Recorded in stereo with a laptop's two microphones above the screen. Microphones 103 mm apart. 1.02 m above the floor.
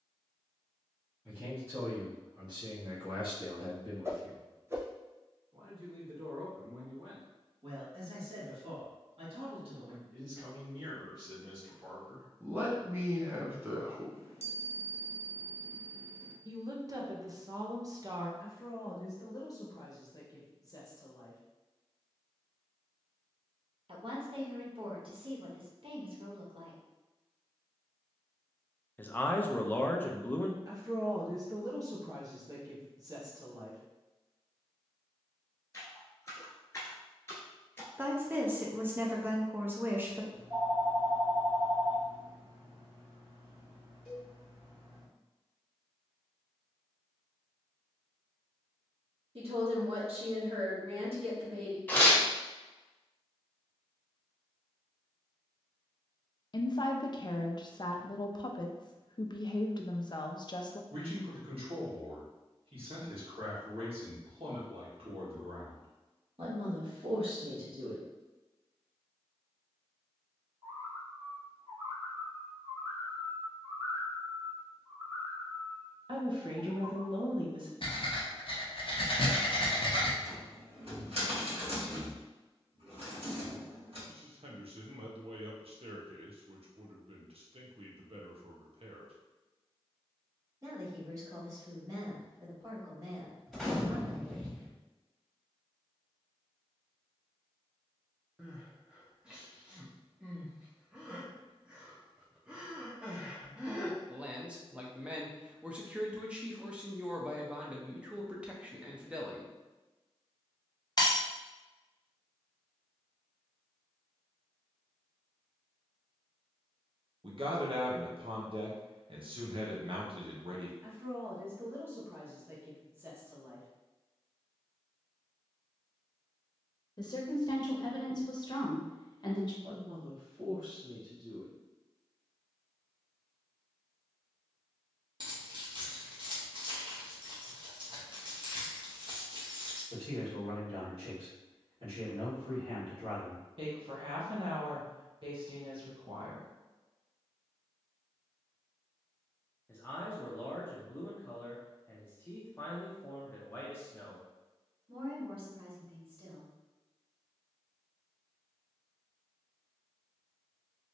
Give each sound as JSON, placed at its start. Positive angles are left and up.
{"t": 1.2, "sound": "a man speaking", "side_deg": -15, "distance_m": 1.0}
{"t": 4.0, "sound": "a whoosh", "side_deg": -25, "distance_m": 0.8}
{"t": 5.5, "sound": "a man speaking", "side_deg": -65, "distance_m": 1.8}
{"t": 7.6, "sound": "a man speaking", "side_deg": -65, "distance_m": 1.9}
{"t": 10.1, "sound": "a man speaking", "side_deg": -30, "distance_m": 1.5}
{"t": 12.4, "sound": "a man speaking", "side_deg": -20, "distance_m": 0.8}
{"t": 14.1, "sound": "a chime", "side_deg": 80, "distance_m": 0.8}
{"t": 16.4, "sound": "a woman speaking", "side_deg": -35, "distance_m": 0.6}
{"t": 18.4, "sound": "a woman speaking", "side_deg": 35, "distance_m": 1.1}
{"t": 23.9, "sound": "a woman speaking", "side_deg": -60, "distance_m": 0.9}
{"t": 29.0, "sound": "a man speaking", "side_deg": 20, "distance_m": 0.5}
{"t": 30.6, "sound": "a woman speaking", "side_deg": -35, "distance_m": 0.9}
{"t": 35.7, "sound": "footsteps", "side_deg": 30, "distance_m": 1.2}
{"t": 38.0, "sound": "a woman speaking", "side_deg": -20, "distance_m": 0.5}
{"t": 40.3, "sound": "a phone ringing", "side_deg": -50, "distance_m": 1.7}
{"t": 44.0, "sound": "a cowbell", "side_deg": -15, "distance_m": 1.6}
{"t": 49.4, "sound": "a woman speaking", "side_deg": -70, "distance_m": 1.4}
{"t": 51.9, "sound": "tearing paper", "side_deg": 15, "distance_m": 1.0}
{"t": 56.5, "sound": "a woman speaking", "side_deg": 45, "distance_m": 0.6}
{"t": 60.9, "sound": "a man speaking", "side_deg": -65, "distance_m": 1.6}
{"t": 66.4, "sound": "a man speaking", "side_deg": -65, "distance_m": 1.7}
{"t": 70.6, "sound": "a bird", "side_deg": -45, "distance_m": 1.4}
{"t": 76.1, "sound": "a woman speaking", "side_deg": -55, "distance_m": 1.0}
{"t": 77.8, "sound": "breathing", "side_deg": 60, "distance_m": 0.7}
{"t": 80.2, "sound": "a cupboard door", "side_deg": -75, "distance_m": 2.0}
{"t": 84.1, "sound": "a man speaking", "side_deg": -70, "distance_m": 0.9}
{"t": 90.6, "sound": "a woman speaking", "side_deg": -35, "distance_m": 1.6}
{"t": 93.5, "sound": "a gunshot", "side_deg": 0, "distance_m": 1.4}
{"t": 98.4, "sound": "crying", "side_deg": -10, "distance_m": 0.7}
{"t": 104.1, "sound": "a man speaking", "side_deg": -10, "distance_m": 0.6}
{"t": 111.0, "sound": "breaking glass", "side_deg": 40, "distance_m": 0.6}
{"t": 117.2, "sound": "a man speaking", "side_deg": -60, "distance_m": 0.7}
{"t": 120.8, "sound": "a woman speaking", "side_deg": -20, "distance_m": 1.3}
{"t": 127.0, "sound": "a woman speaking", "side_deg": 45, "distance_m": 1.0}
{"t": 129.6, "sound": "a man speaking", "side_deg": -50, "distance_m": 1.2}
{"t": 135.2, "sound": "keys jangling", "side_deg": -50, "distance_m": 0.9}
{"t": 139.9, "sound": "a man speaking", "side_deg": -75, "distance_m": 1.8}
{"t": 143.6, "sound": "a woman speaking", "side_deg": -55, "distance_m": 1.1}
{"t": 149.7, "sound": "a man speaking", "side_deg": 20, "distance_m": 0.6}
{"t": 154.9, "sound": "a woman speaking", "side_deg": -60, "distance_m": 1.8}